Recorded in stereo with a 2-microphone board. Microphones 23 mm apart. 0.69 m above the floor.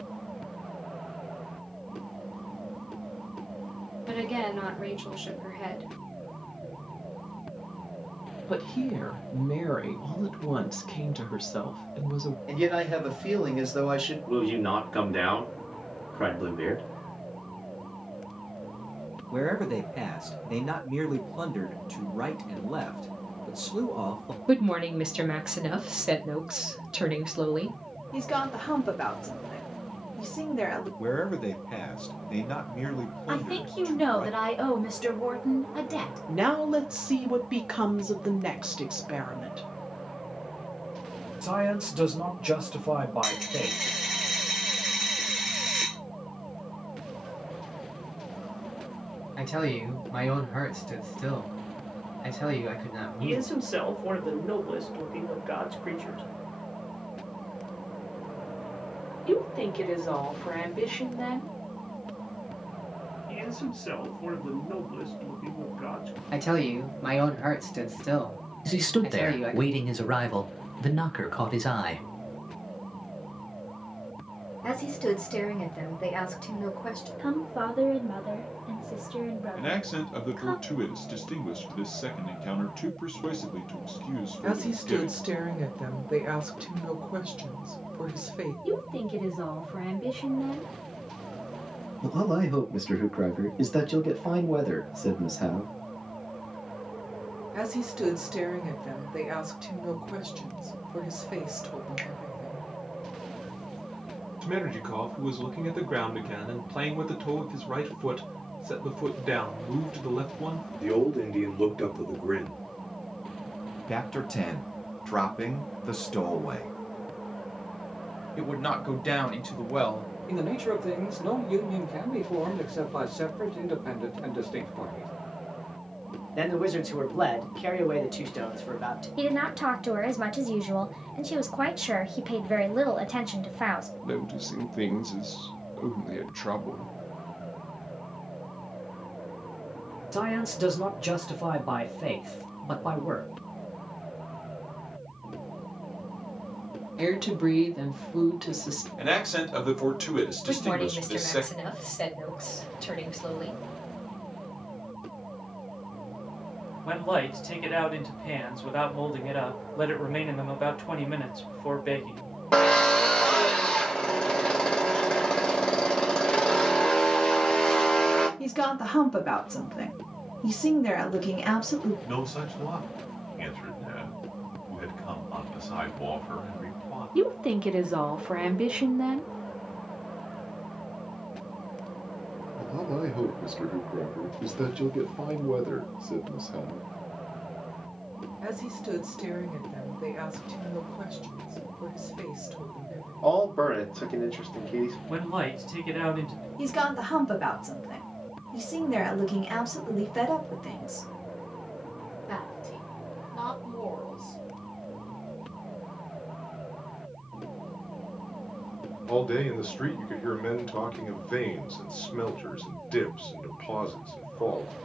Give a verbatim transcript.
But again, Aunt Rachel shook her head. But here, Mary all at once came to herself and was a... And yet I have a feeling as though I should... Will you not come down? Cried Bluebeard. Wherever they passed, they not merely plundered to right and left, but slew off... Good morning, Mister Maxineff, said Noakes, turning slowly. He's got the hump about something. You sing there at... Wherever they passed, they not merely plundered... I think you know right. that I owe Mister Wharton a debt. Now let's see what becomes of the next experiment. Science does not justify by faith. I tell you, my own heart stood still. I tell you, I could not move. He is himself one of the noblest looking of God's creatures. You think it is all for ambition, then? He is himself one of the noblest looking of God's creatures. I tell you, my own heart stood still. As he stood I there, you, waiting his arrival, the knocker caught his eye. As he stood staring at them, they asked him no question. Come, father and mother, and sister and brother. An accent of the gratuitous distinguished this second encounter too persuasively to excuse further As he stood giving. staring at them, they asked him no questions, for his faith. You think it is all for ambition, then? Well, all I hope, Mister Hoopdriver, is that you'll get fine weather, said Miss Howe. As he stood staring at them, they asked him no questions, for his face told them everything. Smerdyakov, who was looking at the ground again and playing with the toe of his right foot, set the foot down, moved to the left one. The old Indian looked up with a grin. Chapter ten. Dropping the Stowaway. It would not go down into the well. In the nature of things, no union can be formed except by separate, independent, and distinct parties. Then the wizards who were bled carry away the two stones for about... He did not talk to her as much as usual, and she was quite sure he paid very little attention to Faust. Noticing things is only a trouble. Science does not justify by faith, but by work. Air to breathe and food to sustain. An accent of the fortuitous distinguished this second... Good morning, Mister Maxineff, said Noakes, turning slowly. When light, take it out into pans without molding it up. Let it remain in them about twenty minutes before baking. He's got the hump about something. He's sitting there looking absolutely... No such luck, answered Ned, who had come up beside Walter and replied. You think it is all for ambition, then? Well, all I hope, Mister Hoopdriver, is that you'll get fine weather, said Miss Howe. As he stood staring at them, they asked him no questions, for his face told them everything. All Burnett took an interest in Katie's... When light, take it out into... He's got the hump about something. He's sitting there looking absolutely fed up with things. Faculty, not morals. All day in the street you could hear men talking of veins and smelters and dips and deposits and fault.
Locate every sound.
4.1 s a woman speaking: 15° right (ahead or behind), 1.0 m
8.5 s a woman speaking: 30° left (ahead or behind), 0.7 m
12.5 s a man speaking: 30° right (ahead or behind), 1.1 m
14.3 s a man speaking: centre (ahead or behind), 1.4 m
19.3 s a man speaking: 10° right (ahead or behind), 0.6 m
24.5 s a woman speaking: 30° right (ahead or behind), 0.6 m
28.1 s a woman speaking: 35° left (ahead or behind), 1.2 m
31.0 s a man speaking: 45° left (ahead or behind), 0.7 m
33.3 s a woman speaking: 10° left (ahead or behind), 1.5 m
36.3 s a woman speaking: 40° right (ahead or behind), 0.7 m
41.4 s a man speaking: 35° right (ahead or behind), 1.1 m
43.2 s a dropped coin: 15° right (ahead or behind), 0.8 m
49.4 s a man speaking: 35° left (ahead or behind), 1.6 m
53.2 s a man speaking: 20° right (ahead or behind), 1.2 m
59.2 s a woman speaking: 35° left (ahead or behind), 1.4 m
63.3 s a man speaking: 35° left (ahead or behind), 1.9 m
66.3 s a man speaking: 5° left (ahead or behind), 0.9 m
68.7 s a man speaking: 20° left (ahead or behind), 0.7 m
74.6 s a woman speaking: 50° left (ahead or behind), 1.1 m
77.2 s a woman speaking: 15° right (ahead or behind), 0.6 m
79.5 s a man speaking: 25° left (ahead or behind), 0.5 m
84.4 s a woman speaking: 55° right (ahead or behind), 0.8 m
88.6 s a woman speaking: 5° left (ahead or behind), 1.3 m
92.0 s a man speaking: centre (ahead or behind), 1.3 m
97.5 s a woman speaking: 30° right (ahead or behind), 1.1 m
102.0 s a finger snap: 15° right (ahead or behind), 0.7 m
104.4 s a man speaking: 35° right (ahead or behind), 0.9 m
110.8 s a man speaking: 15° right (ahead or behind), 1.1 m
113.9 s a man speaking: 20° left (ahead or behind), 0.5 m
118.4 s a man speaking: 30° left (ahead or behind), 0.7 m
120.3 s a man speaking: 10° right (ahead or behind), 1.2 m
126.3 s a man speaking: 10° left (ahead or behind), 1.1 m
129.2 s a woman speaking: 20° right (ahead or behind), 0.6 m
134.0 s a man speaking: 10° left (ahead or behind), 0.5 m
140.1 s a man speaking: centre (ahead or behind), 1.1 m
147.0 s a woman speaking: 15° right (ahead or behind), 0.9 m
149.0 s a man speaking: 20° right (ahead or behind), 1.4 m
150.5 s a woman speaking: 40° left (ahead or behind), 1.4 m
156.8 s a man speaking: 40° left (ahead or behind), 1.3 m
162.5 s a drill: 45° left (ahead or behind), 1.3 m
168.4 s a woman speaking: 30° left (ahead or behind), 0.9 m
172.1 s a man speaking: 30° left (ahead or behind), 1.8 m
177.2 s a woman speaking: 45° right (ahead or behind), 0.6 m
182.6 s a man speaking: 40° right (ahead or behind), 0.8 m
188.4 s a woman speaking: 35° right (ahead or behind), 1.0 m
193.2 s a man speaking: 35° left (ahead or behind), 1.2 m
195.1 s a man speaking: 25° right (ahead or behind), 1.6 m
196.6 s a woman speaking: 5° left (ahead or behind), 1.4 m
202.3 s a woman speaking: 45° left (ahead or behind), 1.3 m
209.1 s a man speaking: 65° left (ahead or behind), 0.9 m